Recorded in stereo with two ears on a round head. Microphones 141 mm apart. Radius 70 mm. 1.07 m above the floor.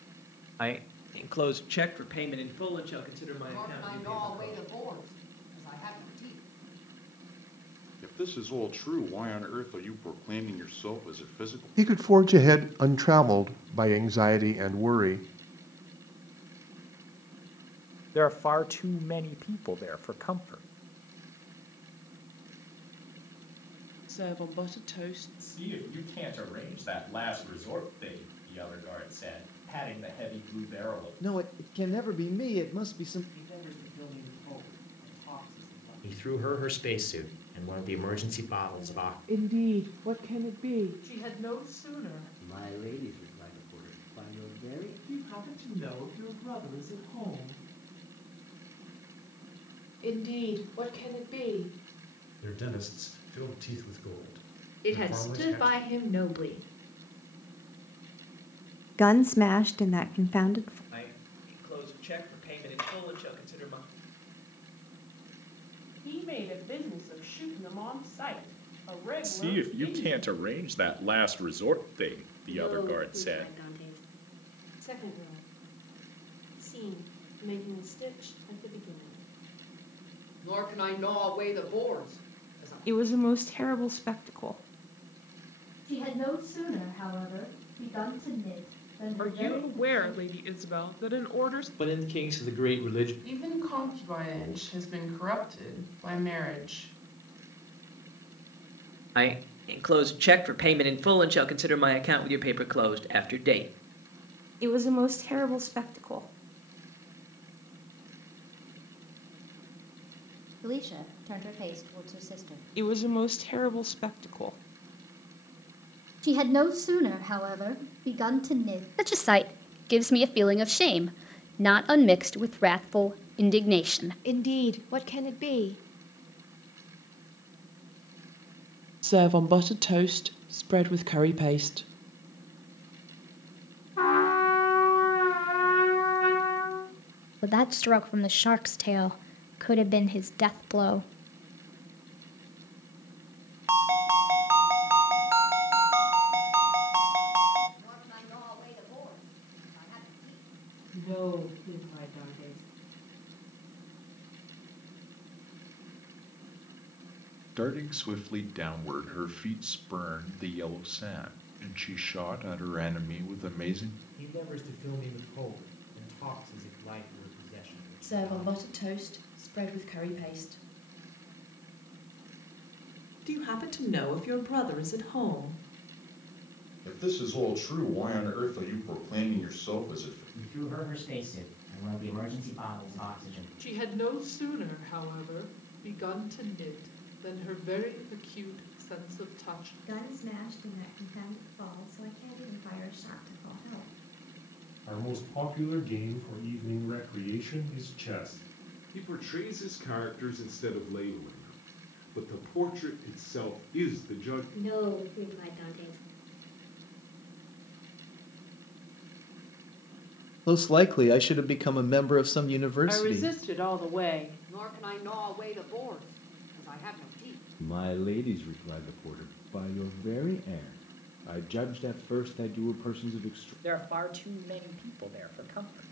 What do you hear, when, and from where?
0.6 s a man speaking: 10° right (ahead or behind), 1.3 m; by 4.5 s 60° left (ahead or behind), 4.5 m
3.5 s a woman speaking: 25° left (ahead or behind), 6 m
8.0 s a man speaking: 10° left (ahead or behind), 1.8 m
11.8 s a man speaking: 25° right (ahead or behind), 0.8 m
18.1 s a man speaking: 15° left (ahead or behind), 0.7 m
24.1 s a woman speaking: 65° left (ahead or behind), 1.6 m
25.4 s a man speaking: 15° left (ahead or behind), 7 m
31.2 s a man speaking: 30° left (ahead or behind), 1.0 m
33.3 s a man speaking: 35° left (ahead or behind), 8 m
36.0 s a man speaking: 55° left (ahead or behind), 2.5 m
39.3 s a woman speaking: 40° right (ahead or behind), 1.4 m
41.0 s a woman speaking: 15° left (ahead or behind), 4 m
42.4 s a man speaking: 20° left (ahead or behind), 3 m
45.1 s a woman speaking: 15° left (ahead or behind), 10 m
50.0 s a woman speaking: 30° left (ahead or behind), 4.5 m
52.4 s a man speaking: 85° left, 3.5 m
54.8 s a woman speaking: 70° left (ahead or behind), 3 m
59.0 s a woman speaking: 15° left (ahead or behind), 1.0 m
60.9 s a man speaking: 55° left (ahead or behind), 5 m
62.8 s dishes clattering: 15° left (ahead or behind), 3 m
66.0 s a woman speaking: 15° left (ahead or behind), 5 m
69.2 s a man speaking: 60° right (ahead or behind), 1.2 m
72.5 s a woman speaking: 80° left, 3 m
74.8 s a woman speaking: 35° left (ahead or behind), 4 m
80.4 s a woman speaking: 60° left (ahead or behind), 4.5 m
82.9 s a woman speaking: 10° left (ahead or behind), 1.1 m
85.9 s a woman speaking: 20° left (ahead or behind), 7.5 m
89.2 s a woman speaking: 70° left (ahead or behind), 1.4 m
91.8 s a man speaking: 45° left (ahead or behind), 2.5 m
93.2 s a woman speaking: centre (ahead or behind), 6 m
99.2 s a man speaking: 70° right (ahead or behind), 1.4 m
104.6 s a woman speaking: 15° right (ahead or behind), 2.0 m
110.6 s a woman speaking: 20° right (ahead or behind), 2 m
112.8 s a woman speaking: 35° left (ahead or behind), 0.7 m
116.2 s a woman speaking: 25° right (ahead or behind), 1.8 m
119.0 s a woman speaking: centre (ahead or behind), 0.6 m
124.2 s a woman speaking: 45° left (ahead or behind), 0.8 m
129.0 s a woman speaking: 35° right (ahead or behind), 0.8 m
134.0 s a trumpet: 35° left (ahead or behind), 6.5 m
137.4 s a woman speaking: 55° left (ahead or behind), 0.7 m
143.7 s a ringtone: 15° right (ahead or behind), 0.6 m
147.8 s a woman speaking: 25° left (ahead or behind), 6.5 m
150.9 s a woman speaking: 30° left (ahead or behind), 9 m
157.6 s a man speaking: 5° right (ahead or behind), 1.7 m
164.2 s a man speaking: 50° left (ahead or behind), 5 m
168.0 s a woman speaking: 60° left (ahead or behind), 4.5 m
173.3 s a woman speaking: 60° left (ahead or behind), 3 m
176.8 s a man speaking: 25° left (ahead or behind), 5.5 m
180.3 s a man speaking: 15° left (ahead or behind), 7.5 m
183.6 s a woman speaking: 55° left (ahead or behind), 3.5 m
189.9 s a woman speaking: 60° left (ahead or behind), 5 m
194.9 s a man speaking: 30° left (ahead or behind), 7.5 m
198.9 s a man speaking: 80° left, 2.5 m
204.5 s a woman speaking: 55° left (ahead or behind), 3 m
210.5 s a man speaking: 30° left (ahead or behind), 1.1 m
212.9 s a woman speaking: 10° left (ahead or behind), 2.5 m
214.5 s a woman speaking: 10° left (ahead or behind), 3 m
217.6 s a man speaking: 35° left (ahead or behind), 1.1 m
223.6 s a man speaking: 50° right (ahead or behind), 1.8 m